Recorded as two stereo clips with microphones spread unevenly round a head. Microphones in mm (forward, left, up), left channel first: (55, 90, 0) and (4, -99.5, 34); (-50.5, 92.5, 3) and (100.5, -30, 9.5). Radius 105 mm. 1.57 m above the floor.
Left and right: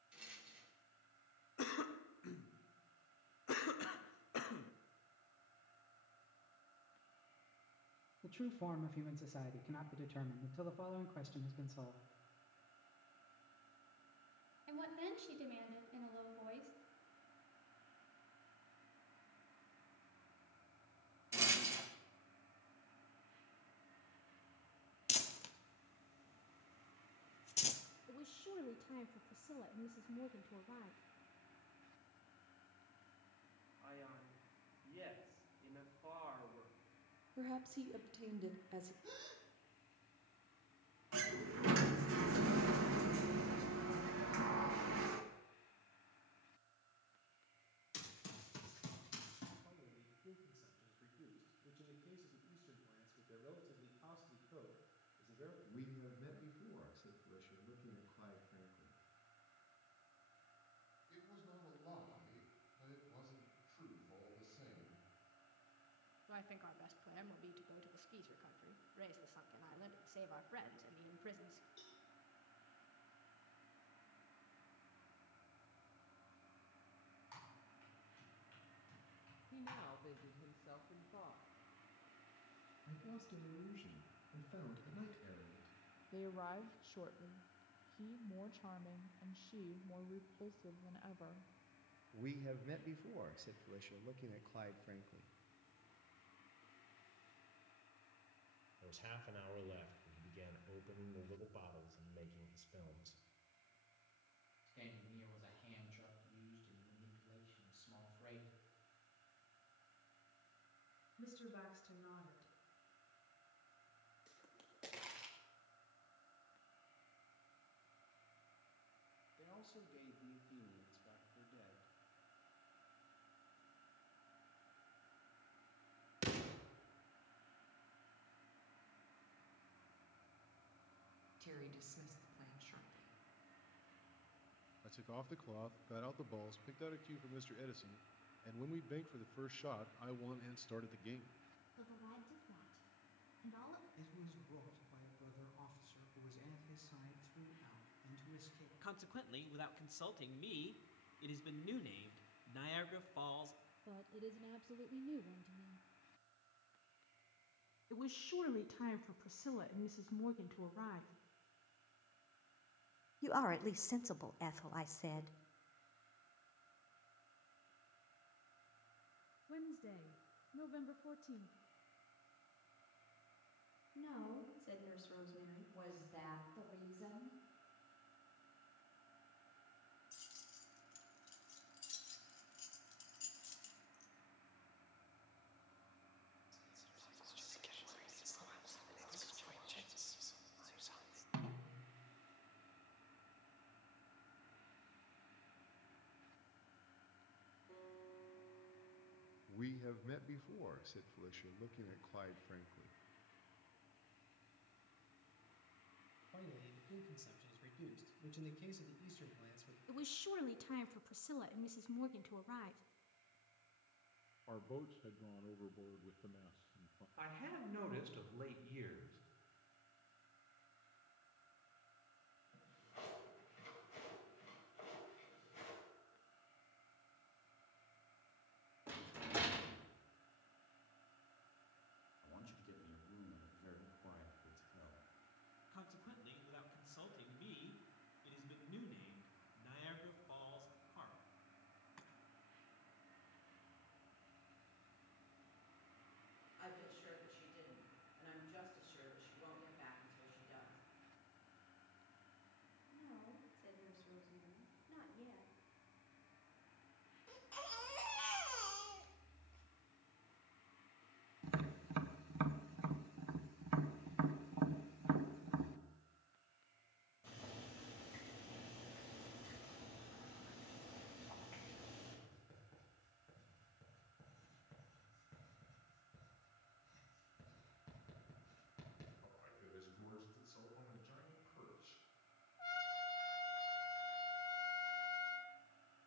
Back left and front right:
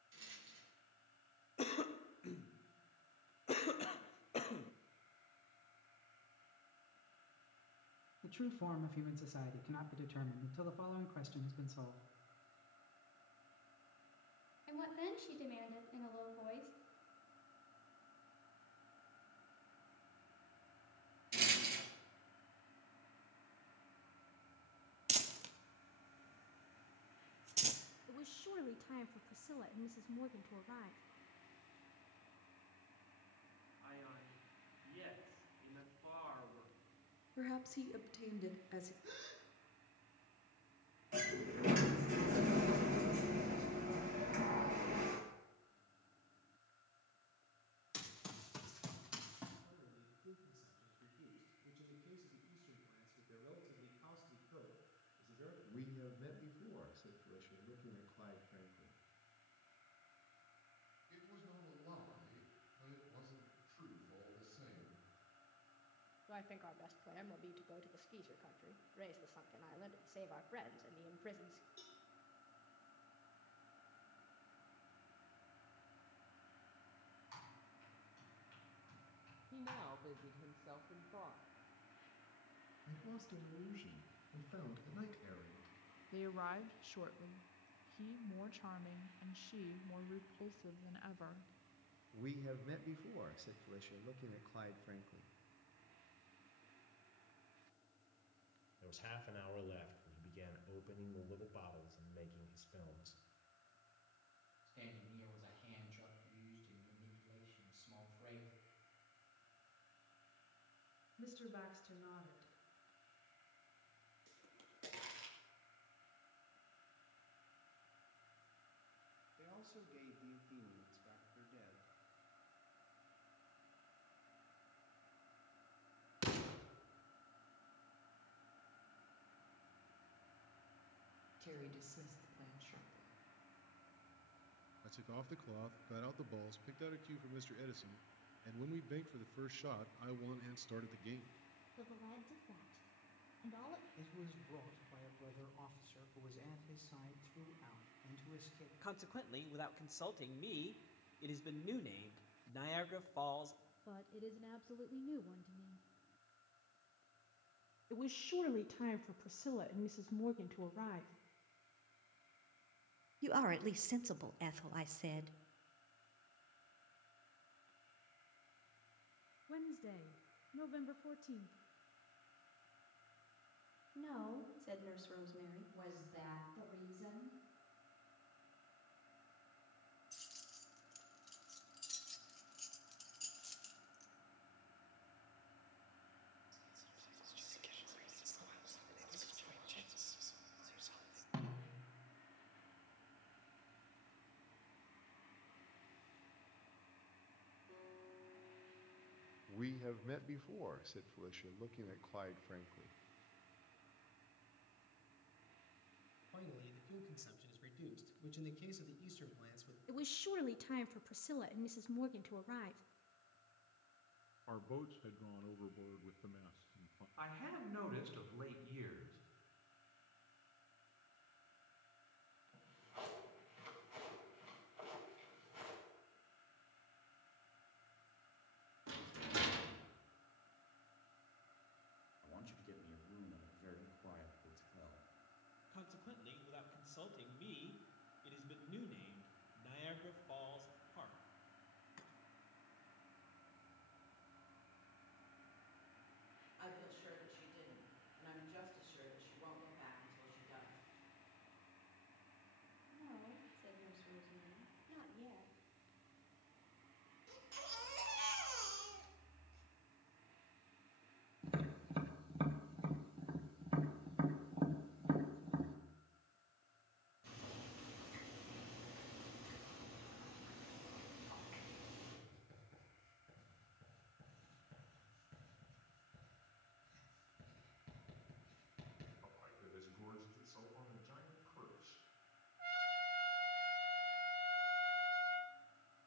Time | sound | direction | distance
0.1 | a rattle | 25° right | 2.5 m
1.6 | a cough | 80° left | 0.7 m
8.2 | a man speaking | 155° left | 1.0 m
14.7 | a woman speaking | 160° right | 1.5 m
21.3 | a rattle | 40° right | 1.5 m
25.1 | crumpling | 20° left | 1.0 m
28.1 | a woman speaking | 135° left | 0.6 m
33.8 | a man speaking | 30° right | 3 m
37.4 | a woman speaking | 170° right | 1.1 m
39.0 | a gasp | 45° right | 2.0 m
41.1 | a sliding door | 95° right | 1.6 m
47.9 | running footsteps | 55° left | 4 m
49.6 | a man speaking | 25° right | 2.5 m
55.6 | a man speaking | 115° left | 2.5 m
61.1 | a man speaking | 5° left | 8 m
66.3 | a woman speaking | 130° right | 1.0 m
71.8 | a cowbell | 40° left | 5 m
77.3 | typing on a keyboard | 10° right | 10 m
79.5 | a woman speaking | 30° left | 1.0 m
82.9 | a man speaking | 125° left | 1.7 m
86.1 | a woman speaking | 150° left | 0.6 m
92.1 | a man speaking | 70° right | 0.9 m
98.8 | a man speaking | 165° right | 1.3 m
104.7 | a man speaking | 15° left | 8 m
111.2 | a woman speaking | 110° left | 2.5 m
114.3 | a pop | 20° right | 2.5 m
119.4 | a man speaking | 10° left | 2 m
126.2 | an explosion | 50° right | 2.5 m
131.4 | a woman speaking | 100° right | 2 m
134.8 | a man speaking | 15° right | 0.5 m
141.8 | a woman speaking | 75° left | 1.5 m
144.0 | a man speaking | 60° left | 2 m
148.8 | a man speaking | 65° left | 0.9 m
153.9 | a woman speaking | 135° right | 0.5 m
157.9 | a woman speaking | 90° left | 0.7 m
163.2 | a woman speaking | 5° right | 0.6 m
169.5 | a woman speaking | 115° left | 0.6 m
173.9 | a woman speaking | 55° left | 3.5 m
175.7 | a woman speaking | 5° right | 3.5 m
180.1 | keys jangling | 50° left | 1.4 m
186.5 | whispering | 25° right | 0.6 m
191.3 | a snare drum | 115° right | 1.6 m
197.7 | a guitar | 15° left | 6 m
199.5 | a man speaking | 45° left | 0.8 m
206.3 | a man speaking | 130° left | 1.7 m
209.9 | a woman speaking | 100° left | 0.6 m
214.5 | a man speaking | 145° left | 0.6 m
217.2 | a man speaking | 60° right | 2.5 m
222.5 | a drawer | 20° left | 5.5 m
228.9 | a rattle | 30° right | 3 m
232.2 | a man speaking | 100° left | 2 m
235.7 | a man speaking | 85° left | 1.8 m
242.0 | chopping | 170° left | 1.8 m
246.6 | a woman speaking | 15° left | 9 m
252.9 | a woman speaking | 20° left | 3.5 m
257.3 | a baby crying | 10° right | 2 m
261.4 | tapping | 110° right | 0.9 m
267.2 | boiling | 5° right | 8 m
272.2 | writing | straight ahead | 5 m
279.2 | a man speaking | 30° left | 6.5 m
282.6 | a trumpet | straight ahead | 1.9 m